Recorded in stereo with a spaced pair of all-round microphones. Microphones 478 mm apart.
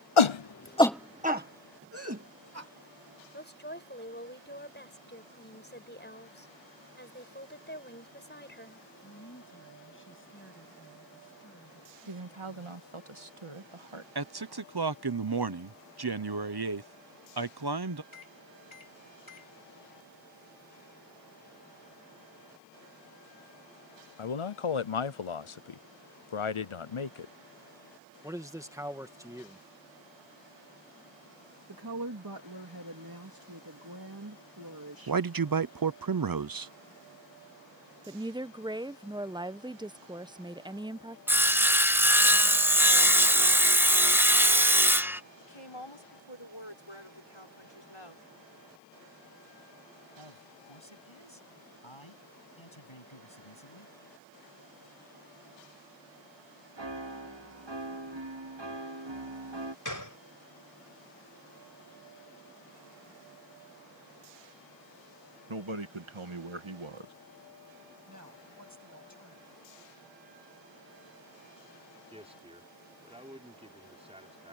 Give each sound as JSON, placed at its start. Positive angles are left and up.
{"t": 0.2, "sound": "a shout", "side_deg": 80}
{"t": 3.3, "sound": "a woman speaking", "side_deg": 20}
{"t": 9.0, "sound": "a woman speaking", "side_deg": 25}
{"t": 12.1, "sound": "a woman speaking", "side_deg": -85}
{"t": 14.2, "sound": "a man speaking", "side_deg": -50}
{"t": 18.1, "sound": "a microwave", "side_deg": 80}
{"t": 24.2, "sound": "a man speaking", "side_deg": 85}
{"t": 28.2, "sound": "a man speaking", "side_deg": -5}
{"t": 31.7, "sound": "a woman speaking", "side_deg": -45}
{"t": 35.1, "sound": "a man speaking", "side_deg": -45}
{"t": 38.1, "sound": "a woman speaking", "side_deg": -10}
{"t": 41.3, "sound": "sawing", "side_deg": -5}
{"t": 45.4, "sound": "a woman speaking", "side_deg": 85}
{"t": 50.2, "sound": "a man speaking", "side_deg": 75}
{"t": 56.8, "sound": "a piano", "side_deg": -60}
{"t": 59.9, "sound": "a gunshot", "side_deg": 40}
{"t": 65.5, "sound": "a man speaking", "side_deg": -80}
{"t": 68.1, "sound": "a woman speaking", "side_deg": -35}
{"t": 72.1, "sound": "a man speaking", "side_deg": -10}